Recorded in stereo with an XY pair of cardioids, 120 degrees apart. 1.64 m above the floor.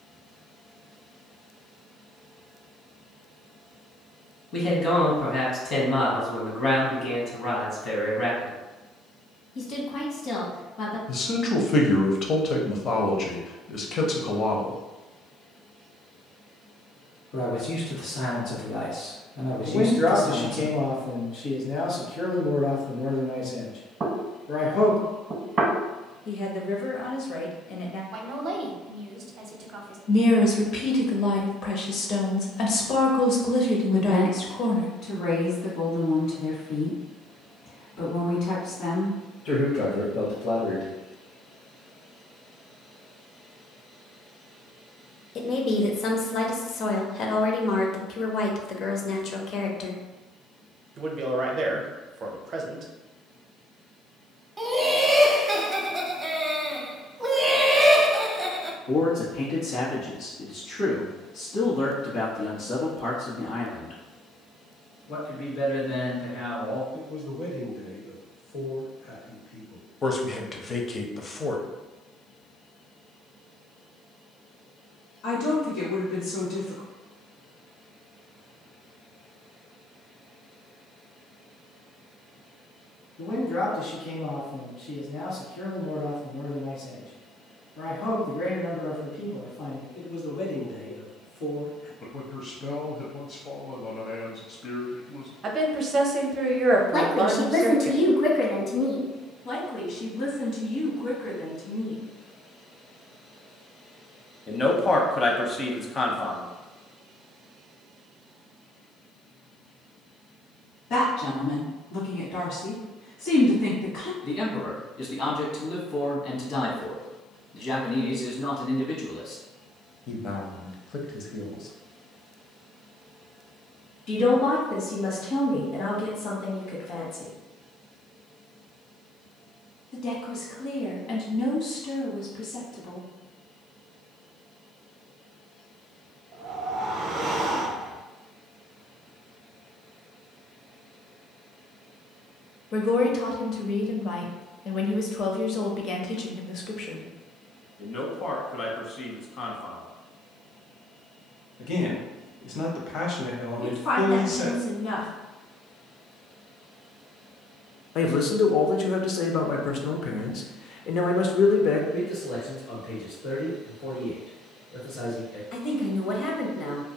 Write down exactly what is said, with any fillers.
We had gone perhaps ten miles when the ground began to rise very rapidly. He stood quite still while the... The central figure of Toltec mythology is Quetzalcoatl. But I was used to the silence of the ice, and I was used to the silence. She came off, and she is now securely moored off the northern ice edge. Where I hope... He had the river on his right, and it... Why no lady, he mused as he took off his... Mirrors repeated the line of precious stones, and sparkles glittered in the darkest corner. To raise the golden one to their feet, but when we touched them... Mister Hoopdriver felt flattered. It may be that some slightest soil had already marred the pure white of the girl's natural character. It would be all right there, for the present. Hordes of painted savages, it is true, still lurked about the unsettled parts of the island. What could be better than an owl? It was the wedding day of four happy people. Of course, we had to vacate the fort. I don't think it would have been so difficult. The wind dropped as she came off, and she is now securely moored off the northern ice edge. Where I hope the greater number of her people are finding. It was the wedding day of four. But when her spell had once fallen on a man's spirit, it was... I've been processing through Europe. Likely she listened to you quicker than to me. Likely she listened to you quicker than to me. In no part could I perceive its confine. That gentleman, looking at Darcy, seemed to think the con- The Emperor is the object to live for and to die for. The Japanese is not an individualist. He bowed and clicked his heels. If you don't like this, you must tell me, and I'll get something you could fancy. The deck was clear, and no stir was perceptible. Grigori taught him to read and write, and when he was twelve years old began teaching him the scripture. In no part could I perceive its confine. Again, it's not the passionate element. You'd find that sense enough. I have listened to all that you have to say about my personal appearance, and now I must really beg. Read the selections on pages thirty and forty-eight, emphasizing. I think I know what happened now.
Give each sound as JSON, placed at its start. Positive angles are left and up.
{"t": 4.5, "sound": "a man speaking", "azimuth_deg": 50, "distance_m": 0.8}
{"t": 9.6, "sound": "a woman speaking", "azimuth_deg": 55, "distance_m": 0.8}
{"t": 11.1, "sound": "a man speaking", "azimuth_deg": 45, "distance_m": 0.6}
{"t": 17.3, "sound": "a man speaking", "azimuth_deg": 65, "distance_m": 1.1}
{"t": 19.6, "sound": "a man speaking", "azimuth_deg": 65, "distance_m": 0.9}
{"t": 24.0, "sound": "knocking", "azimuth_deg": -40, "distance_m": 0.8}
{"t": 26.2, "sound": "a woman speaking", "azimuth_deg": 70, "distance_m": 0.8}
{"t": 28.1, "sound": "a woman speaking", "azimuth_deg": -60, "distance_m": 0.6}
{"t": 30.1, "sound": "a woman speaking", "azimuth_deg": 65, "distance_m": 0.7}
{"t": 33.9, "sound": "a woman speaking", "azimuth_deg": 65, "distance_m": 1.1}
{"t": 39.5, "sound": "a man speaking", "azimuth_deg": 70, "distance_m": 0.8}
{"t": 45.4, "sound": "a woman speaking", "azimuth_deg": 55, "distance_m": 0.6}
{"t": 51.0, "sound": "a man speaking", "azimuth_deg": -50, "distance_m": 0.6}
{"t": 54.6, "sound": "laughter", "azimuth_deg": -15, "distance_m": 0.5}
{"t": 58.9, "sound": "a man speaking", "azimuth_deg": 60, "distance_m": 1.0}
{"t": 65.1, "sound": "a man speaking", "azimuth_deg": 70, "distance_m": 1.2}
{"t": 66.9, "sound": "a man speaking", "azimuth_deg": 70, "distance_m": 1.3}
{"t": 70.0, "sound": "a man speaking", "azimuth_deg": 30, "distance_m": 0.5}
{"t": 75.2, "sound": "a woman speaking", "azimuth_deg": 65, "distance_m": 1.2}
{"t": 83.2, "sound": "a man speaking", "azimuth_deg": 65, "distance_m": 1.1}
{"t": 90.0, "sound": "a man speaking", "azimuth_deg": 65, "distance_m": 1.2}
{"t": 92.0, "sound": "a man speaking", "azimuth_deg": 40, "distance_m": 0.6}
{"t": 95.4, "sound": "a woman speaking", "azimuth_deg": -45, "distance_m": 0.6}
{"t": 96.9, "sound": "a woman speaking", "azimuth_deg": 45, "distance_m": 0.7}
{"t": 99.5, "sound": "a woman speaking", "azimuth_deg": 65, "distance_m": 1.0}
{"t": 104.5, "sound": "a man speaking", "azimuth_deg": 30, "distance_m": 0.6}
{"t": 110.9, "sound": "a woman speaking", "azimuth_deg": 70, "distance_m": 1.1}
{"t": 114.2, "sound": "a man speaking", "azimuth_deg": 65, "distance_m": 1.0}
{"t": 120.1, "sound": "a man speaking", "azimuth_deg": 50, "distance_m": 0.6}
{"t": 124.1, "sound": "a woman speaking", "azimuth_deg": 65, "distance_m": 1.0}
{"t": 129.9, "sound": "a woman speaking", "azimuth_deg": 70, "distance_m": 1.0}
{"t": 136.3, "sound": "a whoosh", "azimuth_deg": -55, "distance_m": 0.5}
{"t": 142.7, "sound": "a woman speaking", "azimuth_deg": 55, "distance_m": 0.6}
{"t": 147.8, "sound": "a man speaking", "azimuth_deg": 50, "distance_m": 0.8}
{"t": 151.6, "sound": "a man speaking", "azimuth_deg": 60, "distance_m": 0.8}
{"t": 153.6, "sound": "a woman speaking", "azimuth_deg": 65, "distance_m": 1.1}
{"t": 157.9, "sound": "a man speaking", "azimuth_deg": 65, "distance_m": 0.5}
{"t": 161.9, "sound": "a man speaking", "azimuth_deg": 70, "distance_m": 1.3}
{"t": 165.5, "sound": "a woman speaking", "azimuth_deg": 55, "distance_m": 0.7}